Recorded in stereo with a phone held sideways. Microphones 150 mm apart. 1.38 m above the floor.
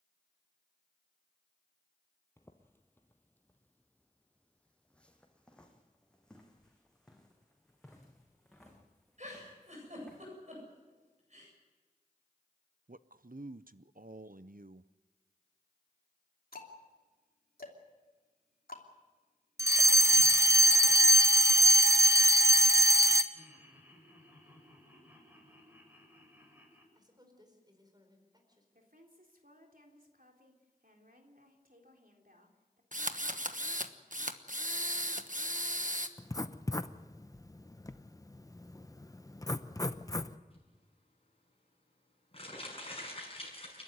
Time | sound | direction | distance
2.4 | footsteps | 15° left (ahead or behind) | 1.7 m
9.2 | a giggle | 55° right (ahead or behind) | 8.5 m
12.9 | a man speaking | 70° right (ahead or behind) | 0.5 m
16.5 | ticking | 85° left | 3 m
19.6 | a fire alarm | 20° right (ahead or behind) | 1.0 m
23.3 | laughter | 10° right (ahead or behind) | 7.5 m
26.9 | a woman speaking | 25° right (ahead or behind) | 4.5 m
28.8 | a woman speaking | 75° right (ahead or behind) | 3.5 m
32.9 | a drill | 60° right (ahead or behind) | 1.2 m
36.2 | writing | 20° left (ahead or behind) | 0.7 m
40.5 | crumpling | 40° left (ahead or behind) | 6.5 m